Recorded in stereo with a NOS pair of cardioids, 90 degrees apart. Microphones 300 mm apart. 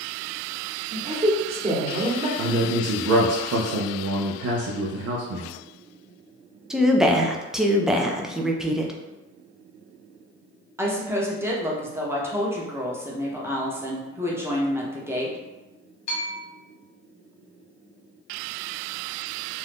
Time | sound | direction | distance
0.9 | a woman speaking | 20° right | 1.3 m
2.4 | a man speaking | 55° right | 0.7 m
6.7 | a woman speaking | straight ahead | 0.5 m
10.8 | a woman speaking | 10° right | 1.0 m
16.1 | a bell | 70° left | 1.3 m